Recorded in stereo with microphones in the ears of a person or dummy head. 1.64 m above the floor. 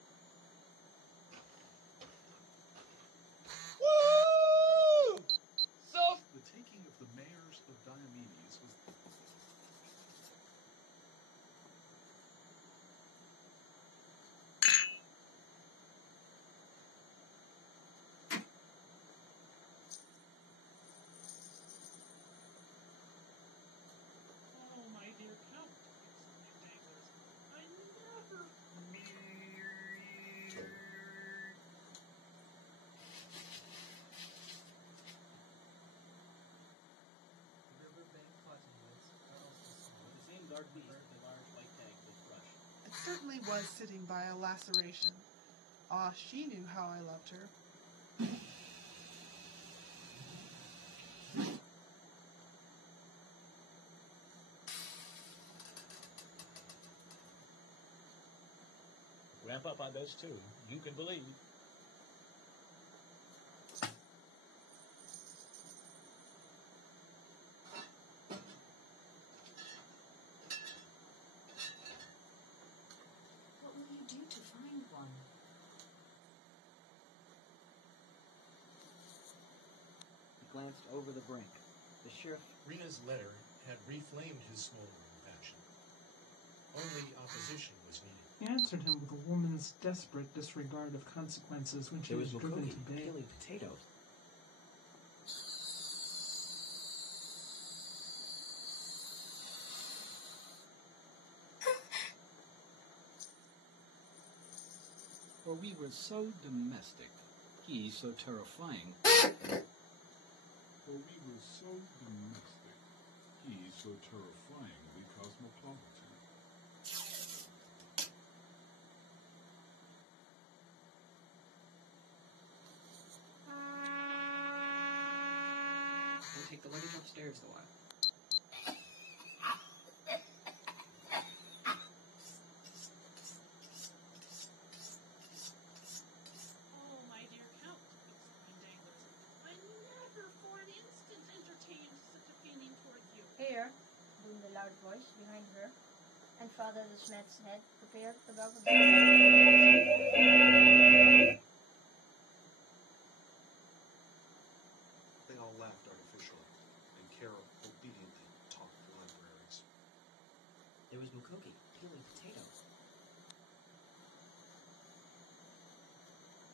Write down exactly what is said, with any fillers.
Woo! So the taking of the mayors of Diomedes was. Darkly burned the large white tag with brush. It certainly was sitting by a laceration. Ah, she knew how I loved her. Ramp up on those two. You can believe. Glanced over the brink. The sheriff... Rena's letter had reflamed his smoldering passion. Only opposition was needed. He answered him with a woman's desperate disregard of consequences when she was, was driven to bay. Peeling potatoes. For we were so domestic, he so terrifying. For we were so domestic, he so terrifyingly cosmopolitan. We'll take the luggage upstairs a while. Here, boomed a loud voice behind her, and Father de Smet's head prepared above the door. They all laughed artificially, and Carol obediently talked the libraries. There was Mukoki peeling potatoes.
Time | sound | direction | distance
1.3 | footsteps | 30° right (ahead or behind) | 1.8 m
3.8 | a shout | 15° right (ahead or behind) | 0.7 m
6.3 | a man speaking | 60° left (ahead or behind) | 1.1 m
8.9 | writing | 60° left (ahead or behind) | 1.4 m
14.6 | a rattle | 80° left | 0.6 m
18.3 | hammering | 55° left (ahead or behind) | 1.7 m
24.5 | a woman speaking | 50° right (ahead or behind) | 2 m
28.7 | singing | 70° left (ahead or behind) | 1.3 m
30.5 | a whoosh | 60° right (ahead or behind) | 2.5 m
33.0 | crumpling | 35° left (ahead or behind) | 1.5 m
37.7 | a man speaking | 80° right | 2.5 m
40.0 | a man speaking | 65° left (ahead or behind) | 1.4 m
42.9 | a woman speaking | 55° right (ahead or behind) | 0.9 m
48.2 | a whoosh | 80° right | 1.9 m
54.7 | frying | 50° left (ahead or behind) | 1.7 m
59.3 | a man speaking | 15° left (ahead or behind) | 0.6 m
63.7 | a splash | 55° left (ahead or behind) | 0.9 m
67.7 | a clink | 20° right (ahead or behind) | 0.8 m
73.6 | a woman speaking | 75° left (ahead or behind) | 1.6 m
80.4 | a man speaking | 25° left (ahead or behind) | 0.7 m
82.6 | a man speaking | 75° right (ahead or behind) | 2 m
88.4 | a woman speaking | 80° left | 1.2 m
92.1 | a man speaking | 35° left (ahead or behind) | 0.8 m
95.3 | laughter | 25° left (ahead or behind) | 0.5 m
101.6 | a gasp | 55° left (ahead or behind) | 0.5 m
105.5 | a man speaking | 40° right (ahead or behind) | 0.6 m
109.0 | a drill | 20° left (ahead or behind) | 1.4 m
110.9 | a man speaking | 45° left (ahead or behind) | 0.8 m
116.8 | tape being pulled | 35° right (ahead or behind) | 1.0 m
123.5 | a trumpet | 35° right (ahead or behind) | 1.1 m
126.3 | a man speaking | 60° right (ahead or behind) | 1.3 m
128.5 | a cough | 10° left (ahead or behind) | 0.8 m
132.2 | cutlery clinking | 5° right (ahead or behind) | 1.4 m
136.7 | a woman speaking | 80° right | 1.3 m
143.4 | a woman speaking | 15° right (ahead or behind) | 1.2 m
148.7 | an alarm | centre (ahead or behind) | 0.6 m
155.3 | a man speaking | 65° left (ahead or behind) | 1.4 m
160.9 | a man speaking | 85° left | 1.2 m